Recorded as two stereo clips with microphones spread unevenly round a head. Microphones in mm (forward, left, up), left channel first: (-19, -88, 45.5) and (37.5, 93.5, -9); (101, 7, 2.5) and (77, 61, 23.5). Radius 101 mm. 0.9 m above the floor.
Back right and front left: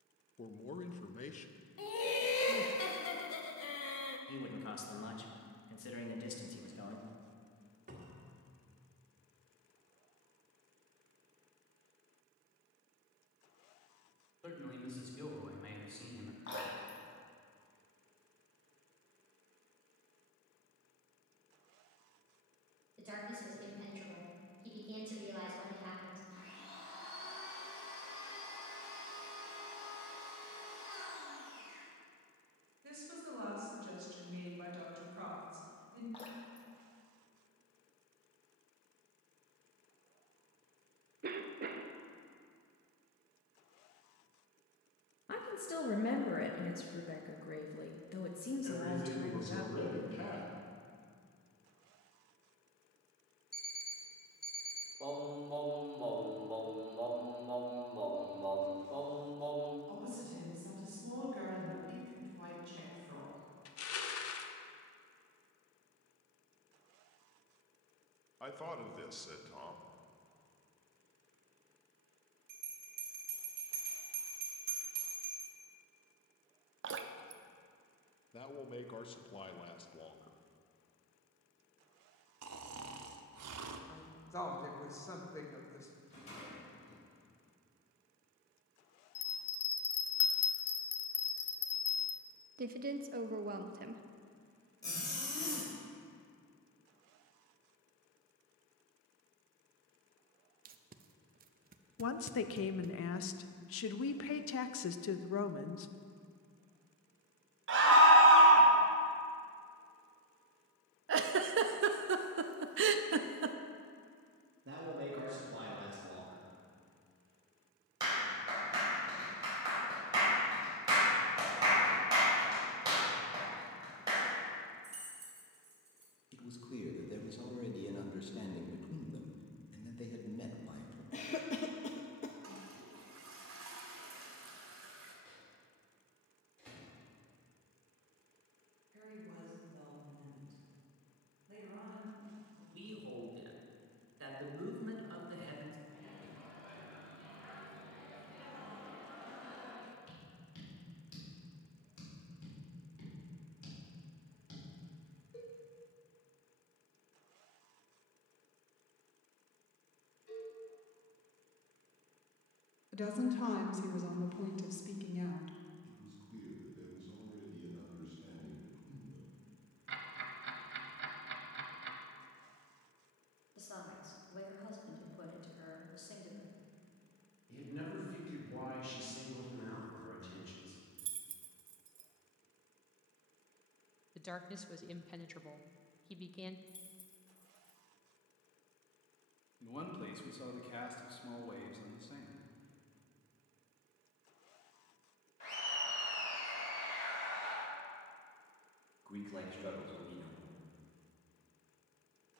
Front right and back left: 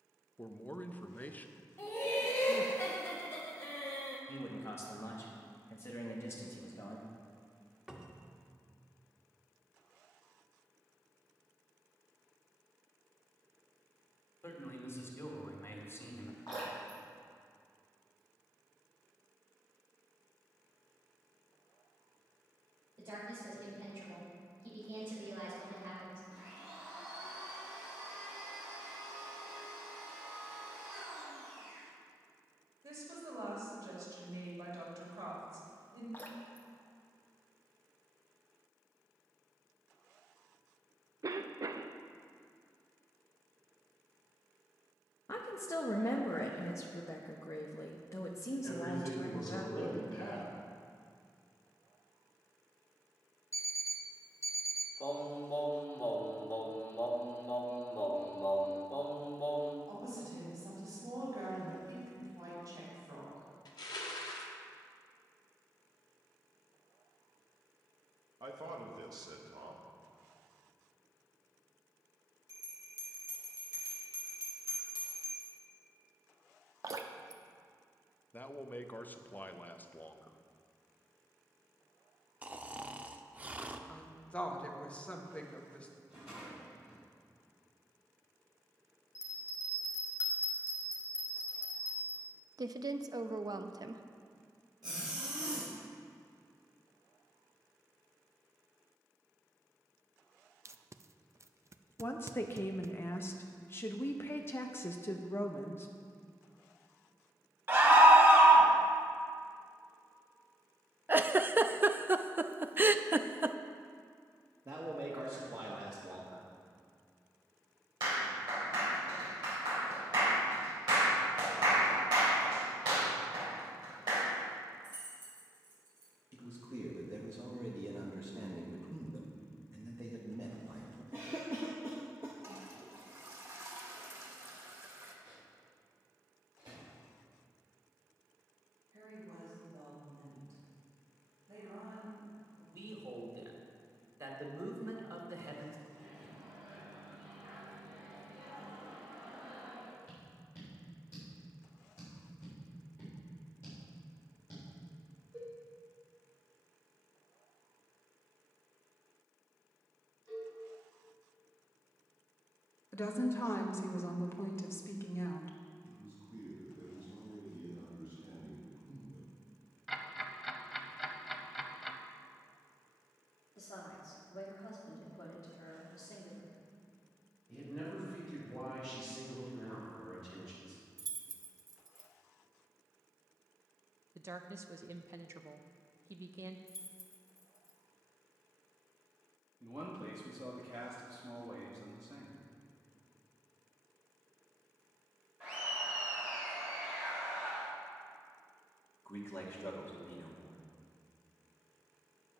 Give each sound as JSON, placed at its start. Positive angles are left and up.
{"t": 0.4, "sound": "a man speaking", "azimuth_deg": -50, "distance_m": 0.6}
{"t": 1.8, "sound": "laughter", "azimuth_deg": -100, "distance_m": 1.4}
{"t": 4.3, "sound": "a man speaking", "azimuth_deg": -90, "distance_m": 1.4}
{"t": 7.9, "sound": "a cupboard door", "azimuth_deg": 30, "distance_m": 1.5}
{"t": 14.4, "sound": "a man speaking", "azimuth_deg": -20, "distance_m": 2.5}
{"t": 16.5, "sound": "dripping", "azimuth_deg": -135, "distance_m": 3.0}
{"t": 23.0, "sound": "a woman speaking", "azimuth_deg": 150, "distance_m": 4.0}
{"t": 26.3, "sound": "a blender", "azimuth_deg": -170, "distance_m": 4.5}
{"t": 32.8, "sound": "a woman speaking", "azimuth_deg": 110, "distance_m": 3.5}
{"t": 36.1, "sound": "dripping", "azimuth_deg": -40, "distance_m": 1.5}
{"t": 41.2, "sound": "a cough", "azimuth_deg": 75, "distance_m": 0.6}
{"t": 45.3, "sound": "a woman speaking", "azimuth_deg": -60, "distance_m": 0.8}
{"t": 48.6, "sound": "a man speaking", "azimuth_deg": -95, "distance_m": 2.0}
{"t": 53.5, "sound": "an alarm clock", "azimuth_deg": -20, "distance_m": 1.4}
{"t": 55.0, "sound": "singing", "azimuth_deg": -10, "distance_m": 1.6}
{"t": 59.9, "sound": "a woman speaking", "azimuth_deg": 110, "distance_m": 4.5}
{"t": 63.6, "sound": "crushing", "azimuth_deg": -100, "distance_m": 0.8}
{"t": 68.4, "sound": "a man speaking", "azimuth_deg": 150, "distance_m": 0.9}
{"t": 72.5, "sound": "a bell", "azimuth_deg": 120, "distance_m": 2.5}
{"t": 76.8, "sound": "dripping", "azimuth_deg": 110, "distance_m": 0.6}
{"t": 78.3, "sound": "a man speaking", "azimuth_deg": -35, "distance_m": 0.7}
{"t": 82.4, "sound": "snoring", "azimuth_deg": 65, "distance_m": 0.7}
{"t": 83.9, "sound": "a woman speaking", "azimuth_deg": -20, "distance_m": 1.3}
{"t": 86.1, "sound": "a rattle", "azimuth_deg": -170, "distance_m": 3.5}
{"t": 89.2, "sound": "a bell", "azimuth_deg": -90, "distance_m": 0.8}
{"t": 92.6, "sound": "a woman speaking", "azimuth_deg": 90, "distance_m": 0.7}
{"t": 94.8, "sound": "a zipper", "azimuth_deg": 180, "distance_m": 2.0}
{"t": 100.7, "sound": "tape being pulled", "azimuth_deg": 60, "distance_m": 0.5}
{"t": 102.0, "sound": "a woman speaking", "azimuth_deg": -90, "distance_m": 0.6}
{"t": 107.7, "sound": "a scream", "azimuth_deg": 55, "distance_m": 1.9}
{"t": 111.1, "sound": "a giggle", "azimuth_deg": 50, "distance_m": 0.5}
{"t": 114.7, "sound": "a man speaking", "azimuth_deg": 75, "distance_m": 1.5}
{"t": 118.0, "sound": "a clap", "azimuth_deg": 145, "distance_m": 4.0}
{"t": 124.8, "sound": "keys jangling", "azimuth_deg": 135, "distance_m": 2.5}
{"t": 126.3, "sound": "a man speaking", "azimuth_deg": 180, "distance_m": 1.4}
{"t": 131.1, "sound": "a cough", "azimuth_deg": -170, "distance_m": 0.6}
{"t": 132.4, "sound": "a toilet flushing", "azimuth_deg": 70, "distance_m": 1.9}
{"t": 135.2, "sound": "a microwave", "azimuth_deg": 165, "distance_m": 3.0}
{"t": 138.9, "sound": "a woman speaking", "azimuth_deg": 125, "distance_m": 4.0}
{"t": 142.7, "sound": "a man speaking", "azimuth_deg": 80, "distance_m": 2.5}
{"t": 145.9, "sound": "a microwave", "azimuth_deg": 165, "distance_m": 1.2}
{"t": 150.1, "sound": "tapping", "azimuth_deg": -130, "distance_m": 4.0}
{"t": 155.3, "sound": "a cowbell", "azimuth_deg": -175, "distance_m": 3.0}
{"t": 160.3, "sound": "a cowbell", "azimuth_deg": -150, "distance_m": 4.0}
{"t": 162.9, "sound": "a woman speaking", "azimuth_deg": -45, "distance_m": 1.2}
{"t": 165.8, "sound": "a man speaking", "azimuth_deg": 155, "distance_m": 3.0}
{"t": 169.9, "sound": "ticking", "azimuth_deg": 55, "distance_m": 0.8}
{"t": 173.6, "sound": "a woman speaking", "azimuth_deg": -90, "distance_m": 2.0}
{"t": 177.5, "sound": "a man speaking", "azimuth_deg": -150, "distance_m": 4.5}
{"t": 181.0, "sound": "keys jangling", "azimuth_deg": 105, "distance_m": 0.8}
{"t": 184.2, "sound": "a woman speaking", "azimuth_deg": 125, "distance_m": 0.5}
{"t": 186.7, "sound": "keys jangling", "azimuth_deg": -40, "distance_m": 1.4}
{"t": 189.6, "sound": "a man speaking", "azimuth_deg": 180, "distance_m": 1.3}
{"t": 195.4, "sound": "laughter", "azimuth_deg": -165, "distance_m": 4.5}
{"t": 199.1, "sound": "a man speaking", "azimuth_deg": -35, "distance_m": 1.7}